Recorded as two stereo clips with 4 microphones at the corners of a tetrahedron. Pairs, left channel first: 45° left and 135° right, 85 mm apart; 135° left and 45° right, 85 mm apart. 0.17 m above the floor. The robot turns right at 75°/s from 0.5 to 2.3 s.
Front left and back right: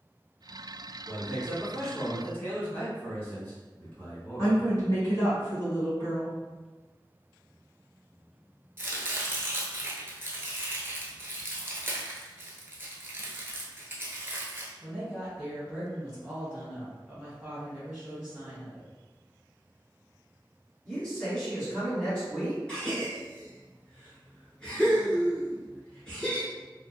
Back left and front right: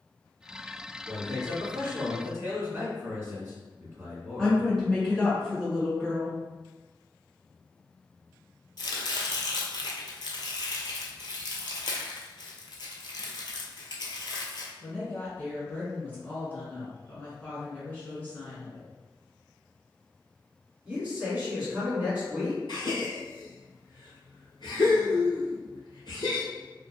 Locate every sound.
1.1 s a man speaking: 100° right, 1.9 m; by 4.6 s 5° right, 1.9 m
4.4 s a woman speaking: 55° left, 1.5 m
8.8 s chopping: 160° left, 0.6 m
14.8 s a woman speaking: 165° left, 1.4 m
20.9 s a man speaking: 15° right, 1.6 m
22.7 s a gasp: 125° left, 1.1 m